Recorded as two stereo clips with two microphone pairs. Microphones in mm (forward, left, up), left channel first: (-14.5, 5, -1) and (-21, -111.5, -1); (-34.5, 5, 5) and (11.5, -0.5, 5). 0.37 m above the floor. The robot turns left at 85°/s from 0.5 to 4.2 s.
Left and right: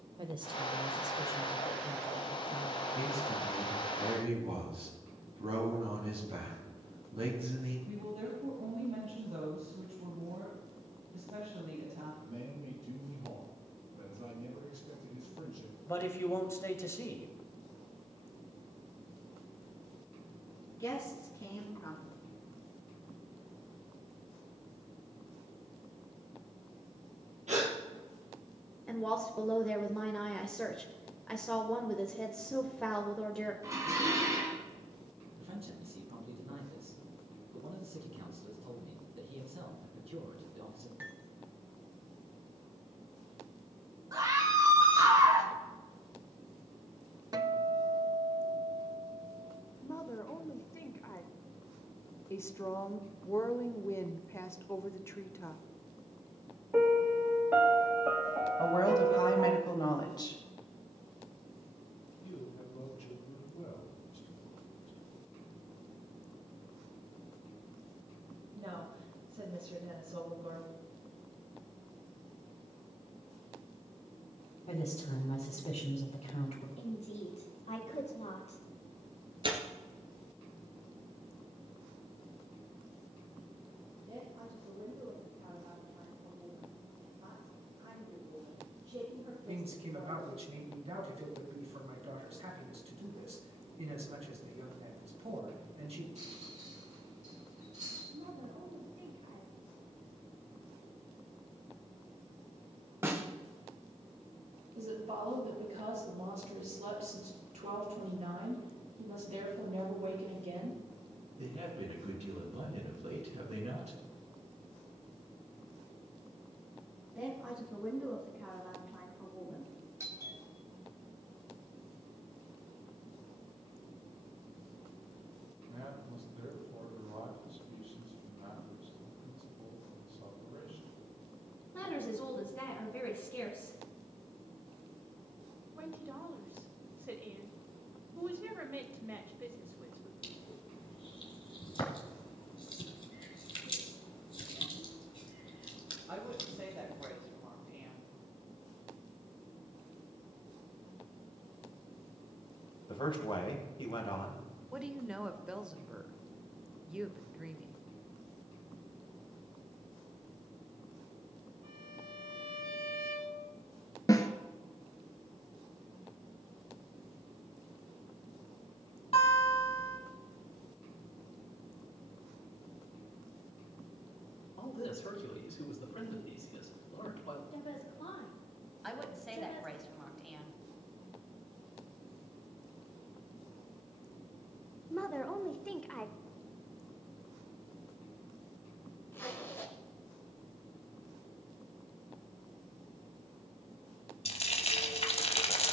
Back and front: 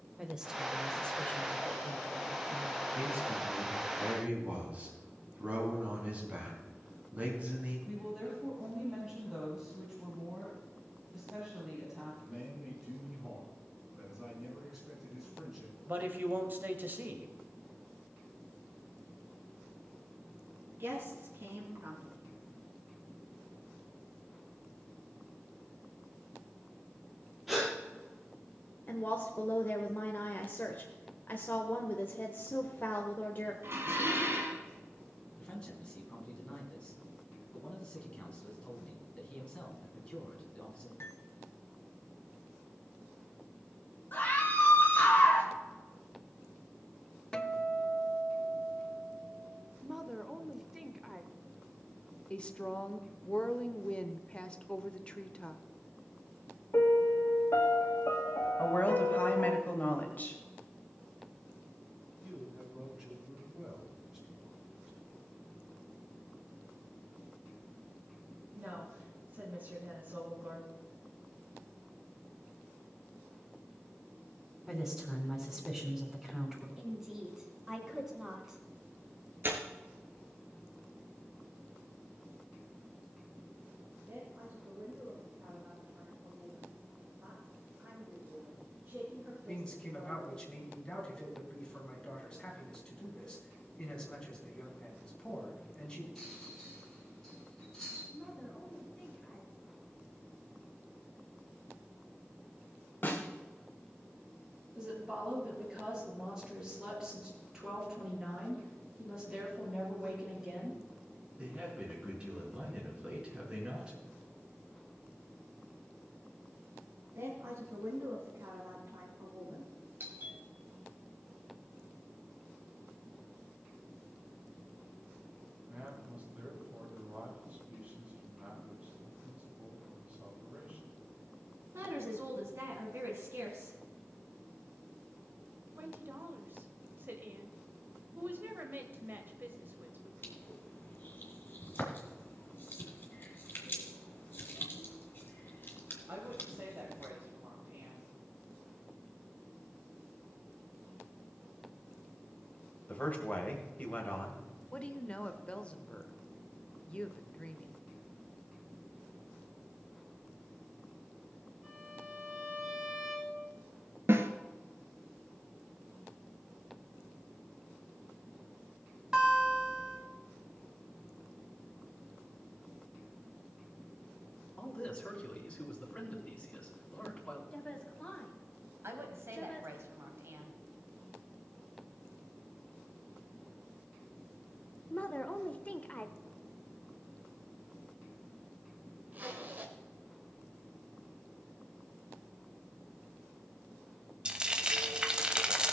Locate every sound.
0.2 s a woman speaking: 80° right, 1.2 m; by 2.8 s 85° left, 1.2 m
2.9 s a man speaking: 45° left, 4 m; by 7.8 s 65° right, 4 m
7.9 s a woman speaking: 85° right, 2.5 m
12.2 s a man speaking: 90° right, 5 m
15.9 s a man speaking: 25° left, 1.7 m
20.7 s a woman speaking: 20° left, 5 m
27.5 s a gasp: 95° right, 4 m
28.9 s a woman speaking: 175° left, 1.1 m
33.6 s dishes clattering: 35° right, 2.0 m
35.4 s a man speaking: 120° right, 3 m
41.0 s cutlery clinking: 165° right, 1.6 m
44.1 s a scream: 145° right, 3.5 m
47.3 s a guitar: 125° right, 0.7 m
49.8 s a woman speaking: 60° left, 0.8 m
52.3 s a woman speaking: 135° left, 0.9 m
56.7 s a piano: 165° right, 1.5 m
58.6 s a woman speaking: 130° left, 2 m
62.2 s a man speaking: 60° left, 2.5 m
68.5 s a woman speaking: 55° right, 5 m
74.7 s a woman speaking: 75° left, 3.5 m
76.8 s a woman speaking: 75° left, 3.5 m
79.4 s tearing paper: 50° right, 1.7 m
84.1 s a woman speaking: 65° right, 4 m
89.5 s a man speaking: 115° right, 4 m
96.2 s a rattle: 105° right, 6 m
98.1 s a woman speaking: 105° right, 4.5 m
103.0 s a snare drum: 155° right, 2.0 m
104.8 s a woman speaking: 85° right, 6.5 m
111.4 s a man speaking: 75° right, 5 m
117.2 s a woman speaking: 10° right, 3 m
120.0 s a doorbell: 35° right, 2.5 m
125.7 s a man speaking: 65° right, 4 m
131.7 s a woman speaking: 15° left, 3.5 m
135.8 s a woman speaking: 30° right, 1.5 m
140.2 s crushing: 130° left, 2.5 m
146.1 s a woman speaking: 25° right, 1.9 m
152.9 s a man speaking: 120° left, 2.5 m
154.7 s a woman speaking: 155° right, 0.9 m
161.6 s a violin: 85° right, 6 m
164.1 s a snare drum: 25° left, 1.0 m
169.1 s a guitar: 60° left, 2.5 m
174.6 s a man speaking: 105° left, 4 m
177.5 s a woman speaking: 105° left, 2.5 m
178.8 s a woman speaking: 5° right, 2 m
184.9 s a woman speaking: 170° left, 0.9 m
189.1 s a zipper: 20° left, 1.5 m
194.2 s frying: 60° left, 0.9 m